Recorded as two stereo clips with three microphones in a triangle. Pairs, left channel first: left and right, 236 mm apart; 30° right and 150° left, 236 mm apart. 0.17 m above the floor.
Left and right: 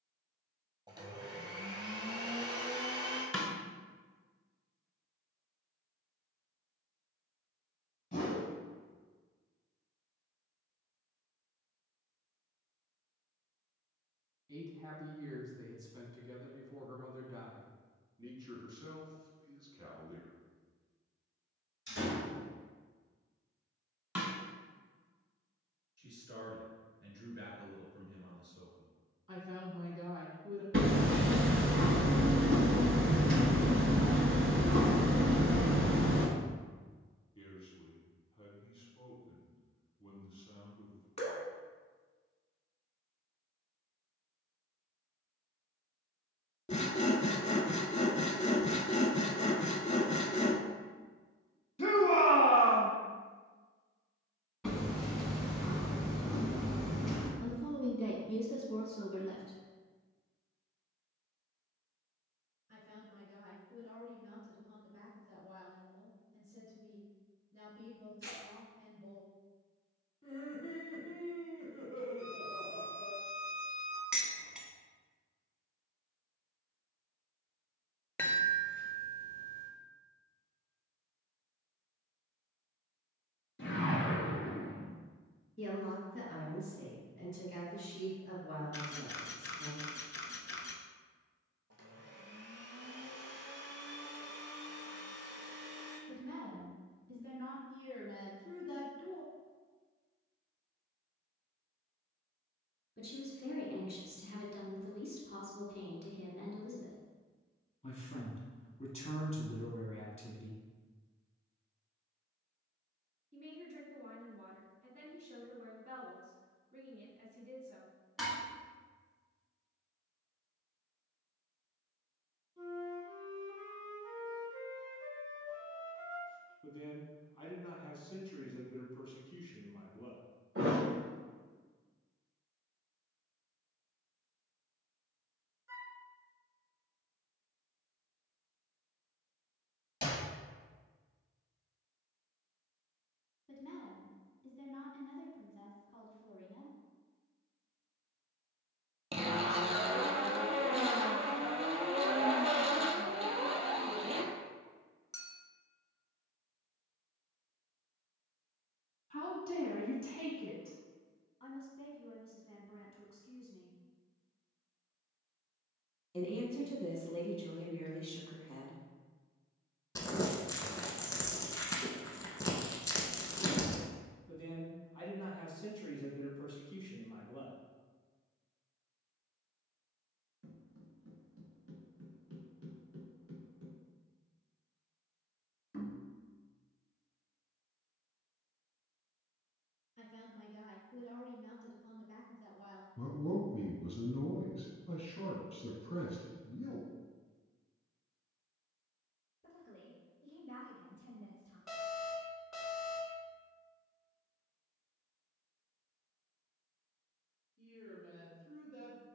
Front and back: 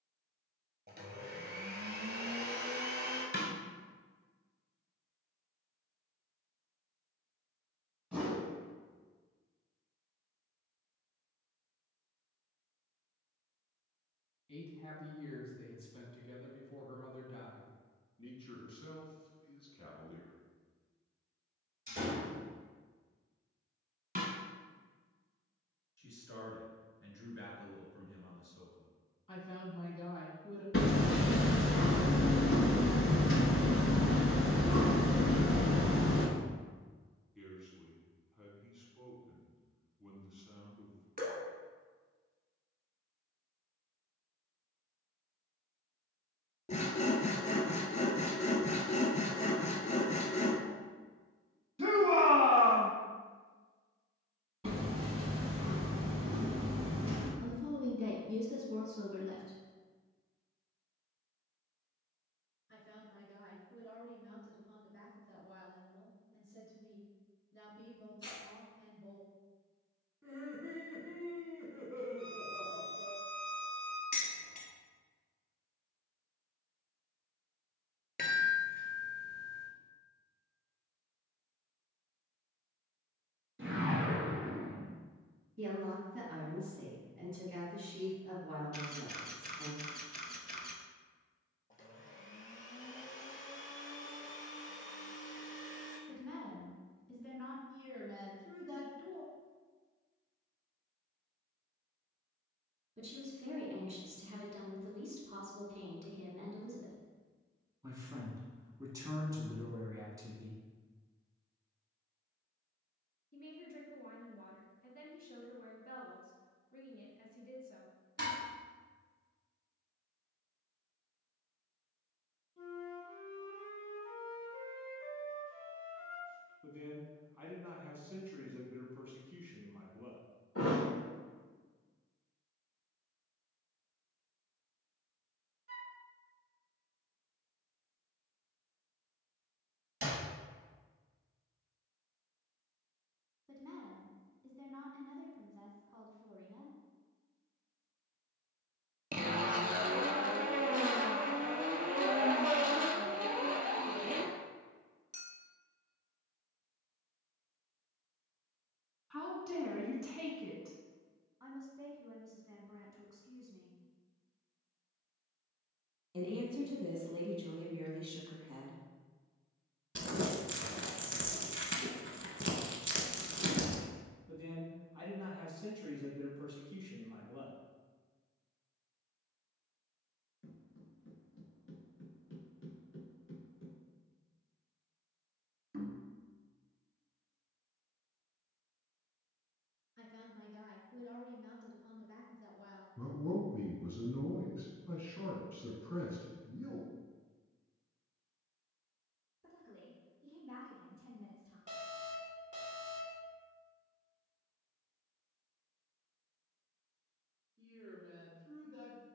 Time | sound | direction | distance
0.9 | a blender | 160° right | 1.2 m
3.3 | a snare drum | 5° left | 0.9 m
8.1 | a whoosh | 70° left | 1.8 m
14.5 | a man speaking | 45° right | 1.1 m
18.2 | a man speaking | 50° right | 1.0 m
21.9 | a door slam | 105° left | 2 m
24.1 | a snare drum | 175° right | 1.7 m
26.0 | a man speaking | 105° right | 2.0 m
29.3 | a woman speaking | 55° right | 1.3 m
30.7 | hammering | 60° right | 0.8 m
37.4 | a man speaking | 65° left | 1.3 m
41.2 | dripping | 135° left | 1.3 m
46.7 | sawing | 25° left | 0.5 m
51.8 | a shout | 120° left | 1.1 m
54.6 | hammering | 175° left | 1.3 m
57.4 | a woman speaking | 140° left | 1.4 m
62.7 | a woman speaking | 45° right | 1.9 m
68.2 | tearing paper | 95° right | 1.1 m
70.2 | laughter | 85° left | 1.3 m
72.2 | a violin | 85° left | 0.7 m
74.1 | dishes clattering | 5° right | 0.8 m
78.2 | a chime | 10° left | 0.8 m
83.6 | a whoosh | 120° left | 1.2 m
85.6 | a woman speaking | 120° left | 1.8 m
88.7 | a camera shutter | 105° left | 0.5 m
91.7 | a blender | 90° right | 1.1 m
96.1 | a woman speaking | 115° right | 1.8 m
97.7 | a woman speaking | 105° left | 1.3 m
103.0 | a woman speaking | 105° left | 1.5 m
107.8 | a man speaking | 95° left | 1.1 m
113.3 | a woman speaking | 55° right | 1.3 m
118.2 | dishes clattering | straight behind | 1.1 m
122.6 | a flute | 50° right | 1.3 m
126.6 | a man speaking | 85° left | 1.0 m
130.6 | a thud | 55° right | 1.9 m
135.7 | a flute | 165° right | 0.5 m
140.0 | a clap | 155° left | 1.9 m
143.5 | a woman speaking | 95° left | 1.2 m
149.1 | a zipper | 155° right | 0.8 m
155.1 | a clink | 150° left | 0.7 m
159.1 | a woman speaking | 65° left | 1.8 m
161.4 | a woman speaking | 100° left | 1.2 m
166.1 | a woman speaking | 115° left | 1.1 m
169.9 | crumpling | 160° left | 0.6 m
174.3 | a man speaking | 115° left | 1.3 m
180.4 | footsteps | 70° right | 1.0 m
185.7 | knocking | 115° left | 1.9 m
190.0 | a woman speaking | 135° left | 1.4 m
193.0 | a man speaking | 45° left | 1.5 m
199.4 | a woman speaking | 145° left | 1.9 m
201.7 | an alarm | straight behind | 1.4 m
207.6 | a woman speaking | 85° left | 1.3 m